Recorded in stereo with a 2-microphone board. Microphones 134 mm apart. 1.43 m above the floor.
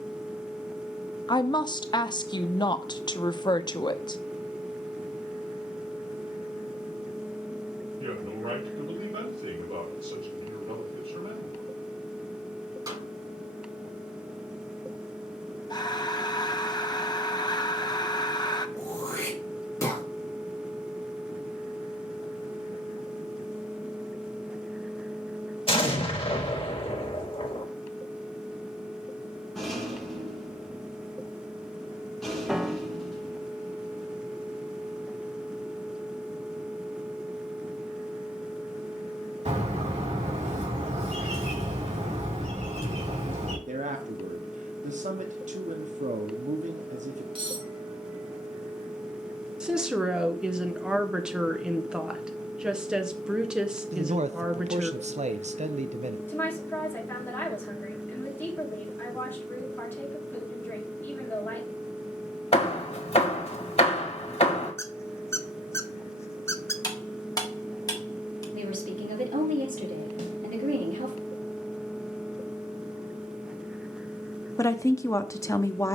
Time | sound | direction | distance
1.3 | a woman speaking | 35° left (ahead or behind) | 0.6 m
8.0 | a man speaking | 45° right (ahead or behind) | 5 m
12.9 | a snare drum | 30° right (ahead or behind) | 4.5 m
15.7 | breathing | 30° left (ahead or behind) | 0.6 m
18.8 | throat clearing | 20° left (ahead or behind) | 2.5 m
25.7 | an explosion | 45° left (ahead or behind) | 1.2 m
29.6 | a rattle | 5° left (ahead or behind) | 3.5 m
32.5 | a piano | 5° right (ahead or behind) | 0.7 m
39.5 | a bird | 55° right (ahead or behind) | 4 m
43.7 | a man speaking | 65° right (ahead or behind) | 0.8 m
47.4 | cutlery clinking | 40° right (ahead or behind) | 2.5 m
49.6 | a woman speaking | 5° right (ahead or behind) | 1.0 m
53.9 | a man speaking | 60° right (ahead or behind) | 0.6 m
56.3 | a woman speaking | 15° left (ahead or behind) | 3 m
62.5 | hammering | 50° left (ahead or behind) | 1.3 m
64.8 | a squeak | 20° left (ahead or behind) | 0.6 m
66.8 | cutlery clinking | 25° left (ahead or behind) | 1.5 m
68.5 | a woman speaking | 75° right (ahead or behind) | 2.5 m
70.2 | a snare drum | 60° right (ahead or behind) | 2.5 m
74.6 | a woman speaking | 25° left (ahead or behind) | 0.5 m